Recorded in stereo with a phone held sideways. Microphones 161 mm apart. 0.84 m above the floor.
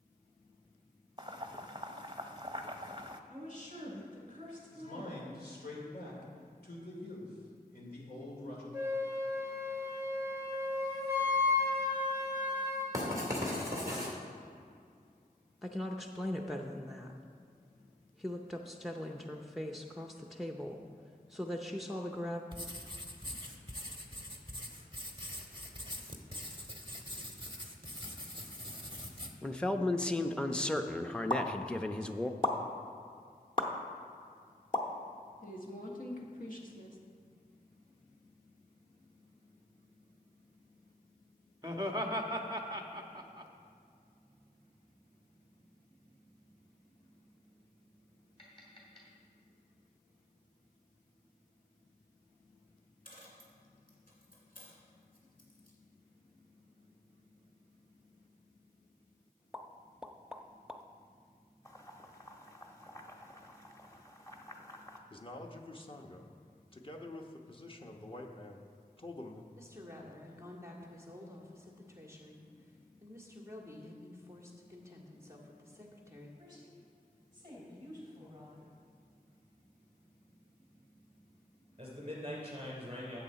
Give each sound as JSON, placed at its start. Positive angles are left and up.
{"t": 1.2, "sound": "boiling", "side_deg": -30, "distance_m": 0.7}
{"t": 3.3, "sound": "a woman speaking", "side_deg": -35, "distance_m": 4.0}
{"t": 4.7, "sound": "a man speaking", "side_deg": 80, "distance_m": 2.5}
{"t": 8.7, "sound": "a flute", "side_deg": 75, "distance_m": 3.5}
{"t": 12.9, "sound": "writing", "side_deg": -20, "distance_m": 2.5}
{"t": 15.6, "sound": "a woman speaking", "side_deg": 0, "distance_m": 0.6}
{"t": 22.5, "sound": "writing", "side_deg": -30, "distance_m": 0.9}
{"t": 29.4, "sound": "a man speaking", "side_deg": 5, "distance_m": 0.6}
{"t": 31.3, "sound": "a pop", "side_deg": 30, "distance_m": 0.8}
{"t": 35.4, "sound": "a woman speaking", "side_deg": 60, "distance_m": 1.7}
{"t": 41.6, "sound": "laughter", "side_deg": -25, "distance_m": 1.1}
{"t": 48.4, "sound": "tapping", "side_deg": 35, "distance_m": 2.5}
{"t": 53.0, "sound": "a dropped coin", "side_deg": 65, "distance_m": 2.5}
{"t": 59.5, "sound": "a pop", "side_deg": -5, "distance_m": 0.6}
{"t": 61.6, "sound": "boiling", "side_deg": 20, "distance_m": 1.0}
{"t": 65.1, "sound": "a man speaking", "side_deg": 35, "distance_m": 0.9}
{"t": 69.5, "sound": "a woman speaking", "side_deg": -20, "distance_m": 1.8}
{"t": 76.4, "sound": "a woman speaking", "side_deg": -30, "distance_m": 4.5}
{"t": 81.8, "sound": "a man speaking", "side_deg": -40, "distance_m": 3.5}